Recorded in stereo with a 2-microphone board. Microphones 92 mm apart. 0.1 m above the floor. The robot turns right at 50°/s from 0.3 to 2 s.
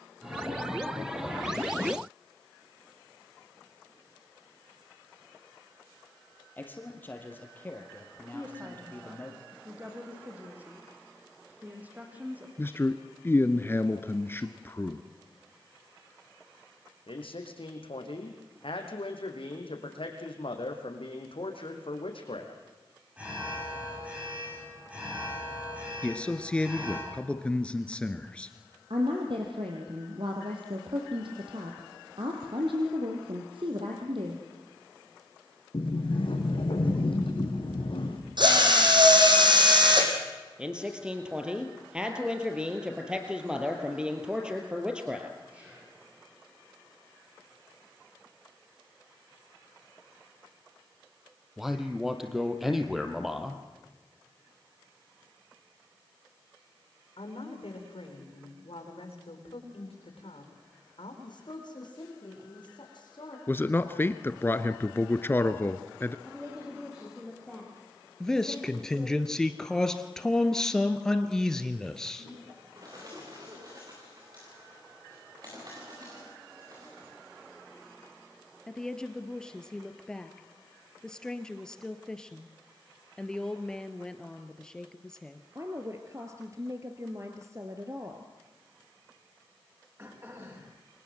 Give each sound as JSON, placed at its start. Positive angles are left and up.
{"t": 6.6, "sound": "a man speaking", "side_deg": 20, "distance_m": 3.0}
{"t": 8.3, "sound": "a woman speaking", "side_deg": -20, "distance_m": 4.0}
{"t": 12.6, "sound": "a man speaking", "side_deg": 25, "distance_m": 1.2}
{"t": 17.1, "sound": "a man speaking", "side_deg": 70, "distance_m": 4.5}
{"t": 23.2, "sound": "an alarm", "side_deg": -15, "distance_m": 8.5}
{"t": 26.0, "sound": "a man speaking", "side_deg": 10, "distance_m": 1.6}
{"t": 28.9, "sound": "a woman speaking", "side_deg": -70, "distance_m": 3.5}
{"t": 35.7, "sound": "a sliding door", "side_deg": 70, "distance_m": 6.0}
{"t": 38.4, "sound": "a drill", "side_deg": -55, "distance_m": 4.0}
{"t": 40.6, "sound": "a man speaking", "side_deg": -10, "distance_m": 2.5}
{"t": 45.5, "sound": "whispering", "side_deg": -15, "distance_m": 6.5}
{"t": 51.6, "sound": "a man speaking", "side_deg": -5, "distance_m": 3.0}
{"t": 57.2, "sound": "a woman speaking", "side_deg": 80, "distance_m": 8.0}
{"t": 61.2, "sound": "a woman speaking", "side_deg": 55, "distance_m": 6.0}
{"t": 63.5, "sound": "a man speaking", "side_deg": 25, "distance_m": 1.1}
{"t": 66.2, "sound": "a woman speaking", "side_deg": -5, "distance_m": 6.0}
{"t": 68.2, "sound": "a man speaking", "side_deg": 5, "distance_m": 1.7}
{"t": 72.2, "sound": "a bird", "side_deg": -40, "distance_m": 7.5}
{"t": 78.7, "sound": "a woman speaking", "side_deg": 10, "distance_m": 1.8}
{"t": 85.5, "sound": "a woman speaking", "side_deg": -35, "distance_m": 1.9}
{"t": 90.0, "sound": "throat clearing", "side_deg": -30, "distance_m": 7.5}